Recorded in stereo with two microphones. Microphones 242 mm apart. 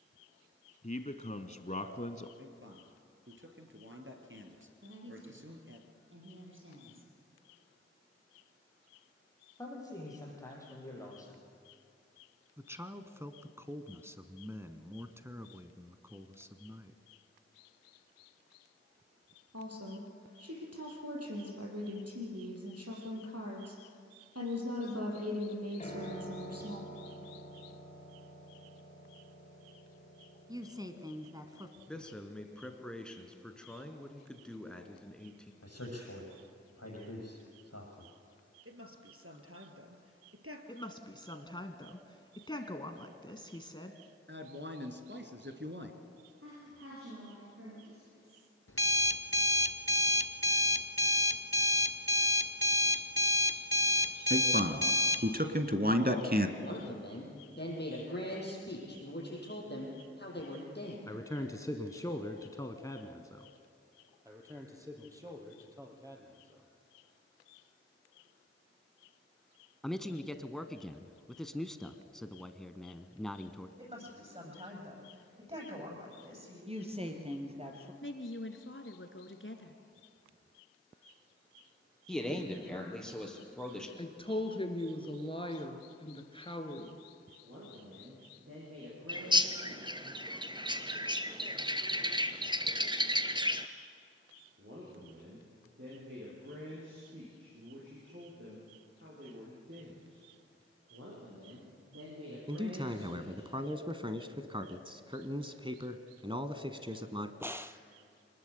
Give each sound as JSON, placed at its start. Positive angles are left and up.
{"t": 0.8, "sound": "a man speaking", "side_deg": 30, "distance_m": 1.2}
{"t": 2.4, "sound": "a man speaking", "side_deg": -50, "distance_m": 3.0}
{"t": 4.8, "sound": "a woman speaking", "side_deg": -55, "distance_m": 5.5}
{"t": 9.6, "sound": "a man speaking", "side_deg": 15, "distance_m": 6.5}
{"t": 12.6, "sound": "a man speaking", "side_deg": -10, "distance_m": 1.1}
{"t": 19.5, "sound": "a woman speaking", "side_deg": -75, "distance_m": 5.5}
{"t": 25.8, "sound": "a piano", "side_deg": 25, "distance_m": 4.0}
{"t": 30.5, "sound": "a woman speaking", "side_deg": -15, "distance_m": 1.5}
{"t": 31.9, "sound": "a man speaking", "side_deg": 5, "distance_m": 2.0}
{"t": 35.6, "sound": "a man speaking", "side_deg": 75, "distance_m": 6.0}
{"t": 38.6, "sound": "a woman speaking", "side_deg": -60, "distance_m": 2.5}
{"t": 40.7, "sound": "a woman speaking", "side_deg": 20, "distance_m": 1.3}
{"t": 44.3, "sound": "a man speaking", "side_deg": -50, "distance_m": 2.0}
{"t": 46.4, "sound": "a woman speaking", "side_deg": -60, "distance_m": 7.5}
{"t": 48.7, "sound": "an alarm clock", "side_deg": 65, "distance_m": 0.9}
{"t": 54.3, "sound": "a man speaking", "side_deg": -40, "distance_m": 1.6}
{"t": 56.6, "sound": "a man speaking", "side_deg": 40, "distance_m": 6.5}
{"t": 61.1, "sound": "a man speaking", "side_deg": 15, "distance_m": 1.1}
{"t": 64.2, "sound": "a man speaking", "side_deg": -15, "distance_m": 4.0}
{"t": 69.8, "sound": "a man speaking", "side_deg": 0, "distance_m": 1.0}
{"t": 73.8, "sound": "a woman speaking", "side_deg": -25, "distance_m": 8.5}
{"t": 76.7, "sound": "a woman speaking", "side_deg": -25, "distance_m": 3.0}
{"t": 78.0, "sound": "a woman speaking", "side_deg": 55, "distance_m": 1.8}
{"t": 82.1, "sound": "a man speaking", "side_deg": 5, "distance_m": 3.0}
{"t": 84.0, "sound": "a woman speaking", "side_deg": 20, "distance_m": 2.0}
{"t": 87.4, "sound": "a man speaking", "side_deg": -60, "distance_m": 8.5}
{"t": 89.1, "sound": "a bird", "side_deg": -20, "distance_m": 1.0}
{"t": 94.6, "sound": "a man speaking", "side_deg": -50, "distance_m": 6.0}
{"t": 100.9, "sound": "a man speaking", "side_deg": -75, "distance_m": 6.5}
{"t": 102.5, "sound": "a man speaking", "side_deg": -20, "distance_m": 1.2}
{"t": 107.4, "sound": "a crack", "side_deg": -10, "distance_m": 0.8}